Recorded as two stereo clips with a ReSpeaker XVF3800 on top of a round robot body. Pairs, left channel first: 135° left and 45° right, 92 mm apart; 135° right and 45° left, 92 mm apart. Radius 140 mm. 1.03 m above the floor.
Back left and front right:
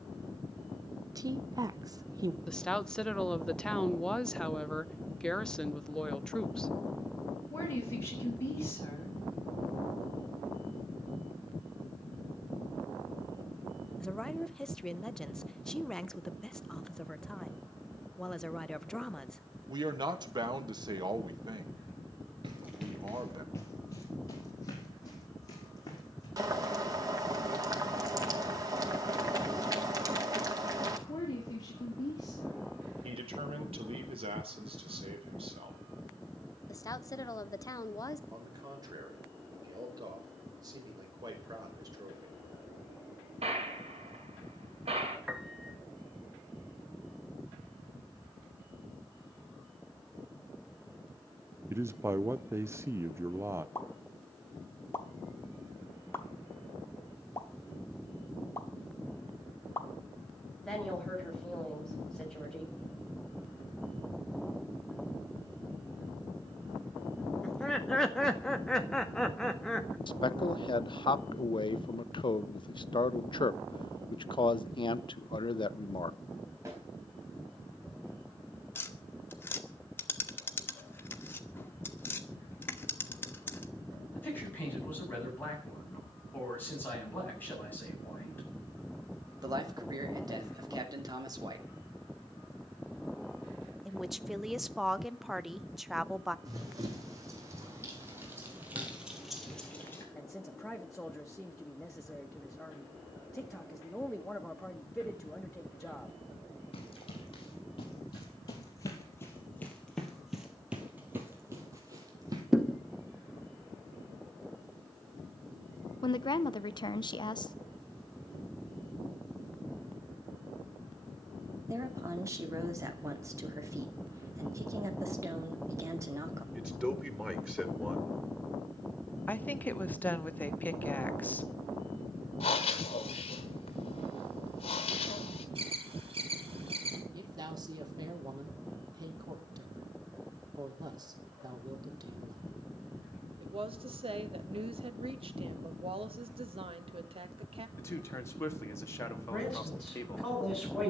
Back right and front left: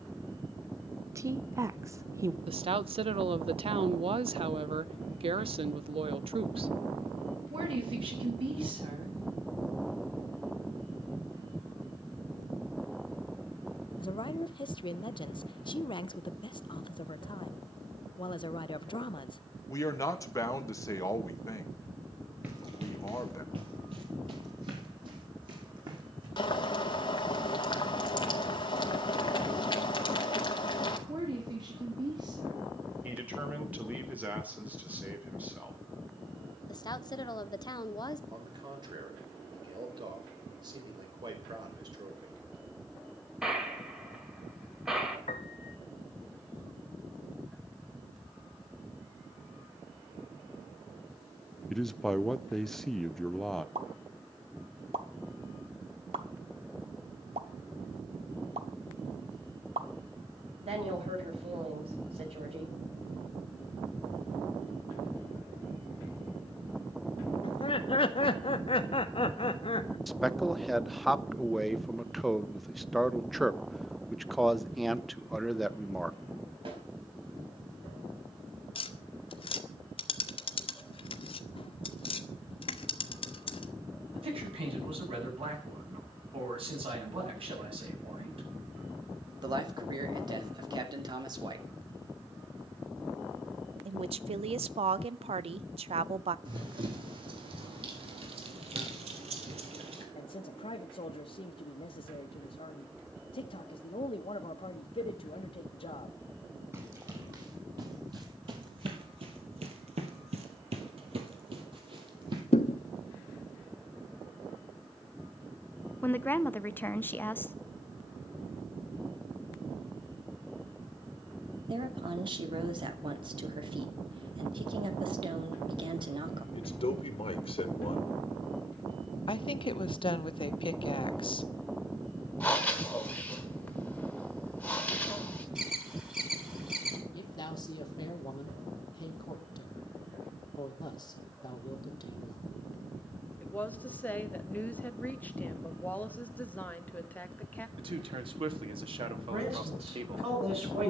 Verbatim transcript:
T X. The stout citadel of the town was, however, garrisoned with loyal troops. Where do you think she can be, sir? As a writer of history and legends, she ranks with the best authors of her time, while as a writer of dramas, we are not bound to say all we think. We are bound. Where do you think she can be, sir? He determined to leave his assets to save himself. The stout citadel of the town was, on the contrary, galloped off, seemingly quite proud of his trophy. It is by what they see of your lot. Then you'll hurt her feelings, said Georgie. Specklehead hopped away from a toad with a startled chirp, which caused Ant to utter that remark. The picture painted was a rather black one, or since I am black, shall I say white? The Life, Career, and Death of Captain Thomas White, in which Phileas Fogg and party travel by. And since a private soldier seems to be necessary to this army, Tick-Tock is the only one of our party fitted to undertake the job. When the grandmother returned, she asked. Thereupon she rose at once to her feet, and picking up a stone, began to knock. It's Dopey Mike, said one. I think it was done with a pickaxe. If thou see a fair woman, pay court to her, for thus thou wilt obtain love. It was to say that news had reached him of Wallace's design to attack the cap. The two turned swiftly as a shadow fell across the table. Call this way.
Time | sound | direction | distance
1.1 | a woman speaking | 5° right | 0.8 m
2.5 | a woman speaking | 55° left | 0.7 m
7.5 | a woman speaking | 70° left | 6 m
14.0 | a woman speaking | 145° right | 0.9 m
19.7 | a man speaking | 80° right | 1.9 m
22.4 | running footsteps | 25° right | 1.0 m
26.4 | boiling | 95° right | 2 m
31.1 | a woman speaking | 85° left | 3 m
33.0 | a man speaking | 30° right | 3.5 m
36.7 | a woman speaking | 175° right | 1.1 m
38.3 | a man speaking | 5° left | 5 m
43.4 | a gunshot | 35° right | 5.5 m
45.3 | a piano | 130° right | 0.5 m
51.7 | a man speaking | 55° right | 0.8 m
53.8 | a pop | 70° left | 0.8 m
60.6 | a woman speaking | 50° left | 6.5 m
67.4 | laughter | 140° right | 1.2 m
70.1 | a man speaking | 135° left | 0.9 m
76.7 | a snare drum | 15° left | 4.5 m
78.8 | tapping | 155° right | 1.2 m
84.1 | a man speaking | 65° left | 7.5 m
89.4 | a man speaking | 5° left | 2.5 m
93.8 | a woman speaking | 40° left | 0.7 m
96.5 | running footsteps | 10° left | 3 m
100.2 | a man speaking | 140° right | 1.2 m
106.7 | running footsteps | 105° left | 3.5 m
112.5 | a thud | 130° right | 0.8 m
116.0 | a woman speaking | 160° left | 0.9 m
121.7 | a woman speaking | 15° left | 2.5 m
126.5 | a man speaking | 125° right | 2 m
129.3 | a woman speaking | 155° right | 1.1 m
132.4 | breathing | 150° left | 1.4 m
135.6 | an alarm | 35° right | 6.5 m
137.1 | a man speaking | 90° right | 2 m
143.4 | a woman speaking | 60° right | 1.5 m
147.8 | a man speaking | 70° left | 1.7 m
149.3 | a man speaking | 55° left | 9 m